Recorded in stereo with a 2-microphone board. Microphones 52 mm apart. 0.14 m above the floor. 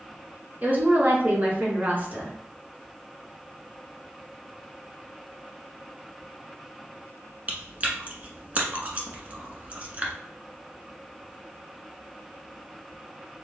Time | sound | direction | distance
0.6 | a woman speaking | 35° right (ahead or behind) | 1.3 m
7.5 | chewing | 30° right (ahead or behind) | 0.9 m